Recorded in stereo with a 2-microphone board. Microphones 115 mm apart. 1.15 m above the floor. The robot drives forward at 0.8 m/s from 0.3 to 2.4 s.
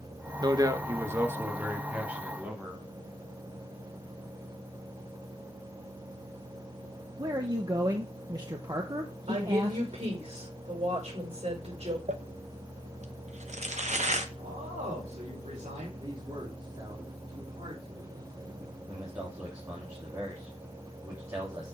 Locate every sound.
0.4 s a man speaking: 35° right (ahead or behind), 0.8 m; by 2.8 s 10° right (ahead or behind), 2 m
7.2 s a man speaking: 35° right (ahead or behind), 0.8 m
9.3 s a woman speaking: 70° right (ahead or behind), 5 m
12.1 s crumpling: 75° right (ahead or behind), 0.8 m
14.3 s a man speaking: 75° right (ahead or behind), 3.5 m
16.0 s a man speaking: 45° right (ahead or behind), 3.5 m
18.9 s a man speaking: 30° right (ahead or behind), 3 m